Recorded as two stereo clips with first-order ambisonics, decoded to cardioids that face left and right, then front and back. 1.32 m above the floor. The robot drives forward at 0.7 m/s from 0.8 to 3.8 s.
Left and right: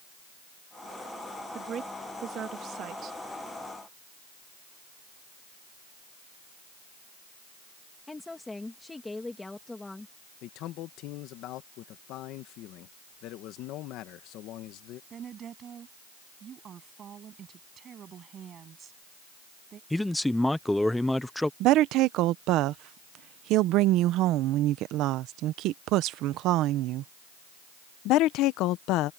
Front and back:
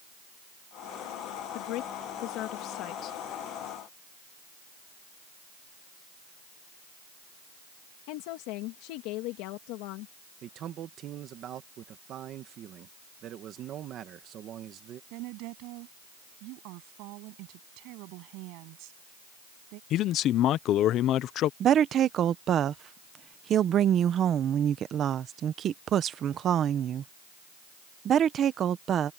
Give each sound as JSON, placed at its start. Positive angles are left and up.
{"t": 1.5, "sound": "a woman speaking", "azimuth_deg": -25}
{"t": 8.1, "sound": "a woman speaking", "azimuth_deg": 10}
{"t": 10.4, "sound": "a man speaking", "azimuth_deg": 130}
{"t": 15.1, "sound": "a woman speaking", "azimuth_deg": -155}
{"t": 19.9, "sound": "a man speaking", "azimuth_deg": 5}
{"t": 21.6, "sound": "a woman speaking", "azimuth_deg": -125}
{"t": 28.1, "sound": "a woman speaking", "azimuth_deg": 120}